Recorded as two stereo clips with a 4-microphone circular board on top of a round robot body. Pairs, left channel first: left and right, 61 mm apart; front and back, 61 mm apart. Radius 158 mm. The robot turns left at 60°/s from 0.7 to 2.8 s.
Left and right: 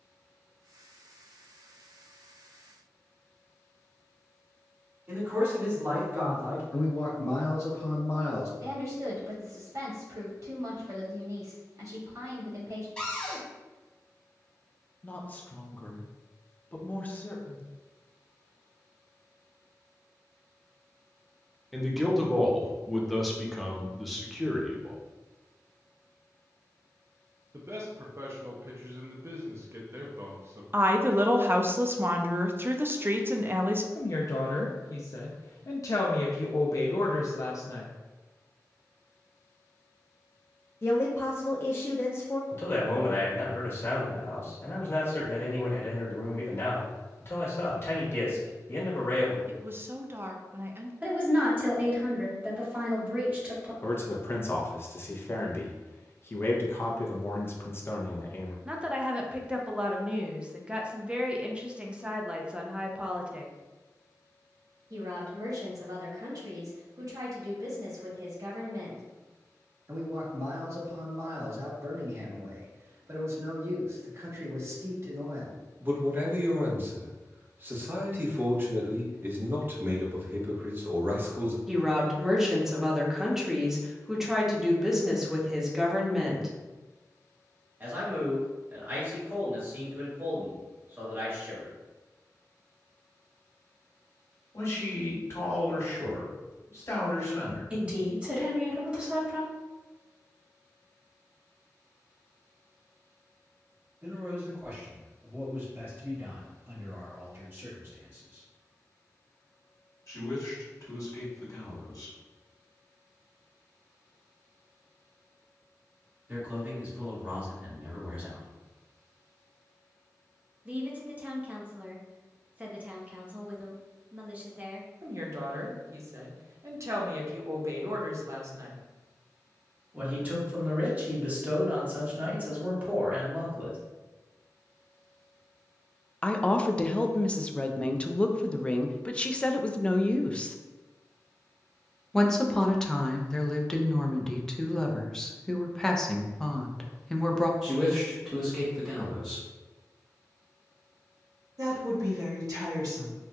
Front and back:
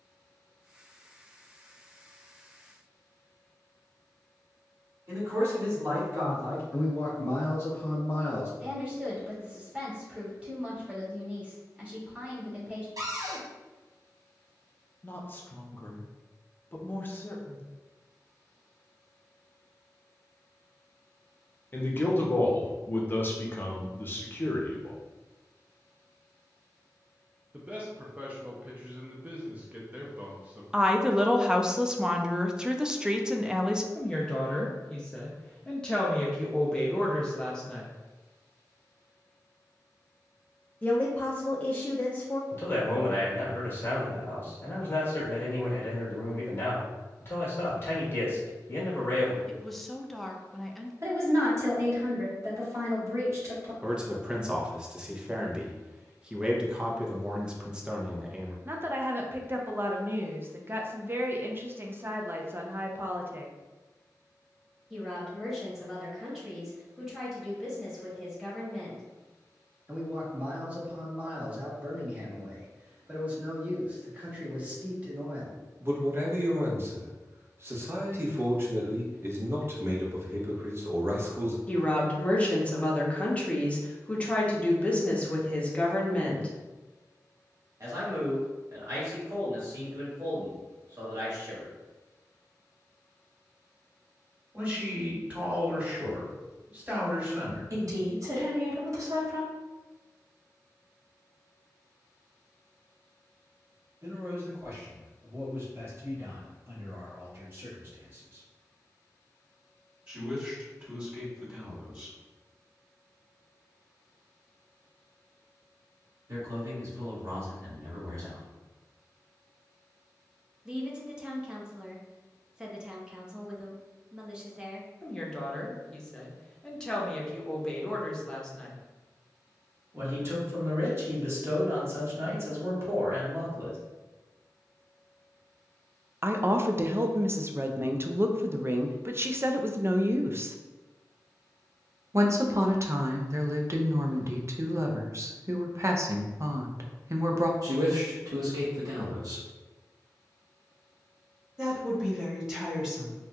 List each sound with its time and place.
5.1 s a man speaking: 140° right, 1.9 m
6.7 s a man speaking: 50° left, 0.7 m
8.6 s a woman speaking: 110° right, 1.7 m
13.0 s a cupboard door: 165° left, 0.9 m
15.0 s a woman speaking: 40° left, 0.8 m
21.7 s a man speaking: straight ahead, 0.9 m
27.5 s a man speaking: 120° right, 0.6 m
30.7 s a woman speaking: 110° right, 0.5 m
34.0 s a woman speaking: 75° left, 0.6 m
40.8 s a woman speaking: 55° left, 0.7 m
42.5 s a man speaking: 45° left, 1.3 m
49.5 s a woman speaking: 85° right, 0.6 m
51.0 s a woman speaking: 150° right, 1.6 m
53.8 s a man speaking: 110° left, 0.8 m
58.6 s a woman speaking: 155° right, 0.7 m
64.9 s a woman speaking: 95° right, 1.6 m
69.9 s a man speaking: 115° right, 1.3 m
75.8 s a man speaking: 140° right, 1.0 m
81.7 s a woman speaking: 20° right, 1.0 m
87.8 s a man speaking: 150° right, 1.8 m
94.5 s a man speaking: 110° left, 1.7 m
97.7 s a woman speaking: 160° right, 1.7 m
104.0 s a man speaking: 135° right, 1.7 m
110.1 s a man speaking: 115° left, 1.5 m
116.3 s a man speaking: 155° right, 2.0 m
120.7 s a woman speaking: 120° right, 0.9 m
125.0 s a woman speaking: 75° right, 0.9 m
129.9 s a man speaking: 150° right, 1.5 m
136.2 s a woman speaking: 155° left, 0.5 m
142.1 s a woman speaking: 165° left, 0.6 m
147.6 s a man speaking: 170° right, 0.9 m
151.6 s a woman speaking: 100° right, 1.7 m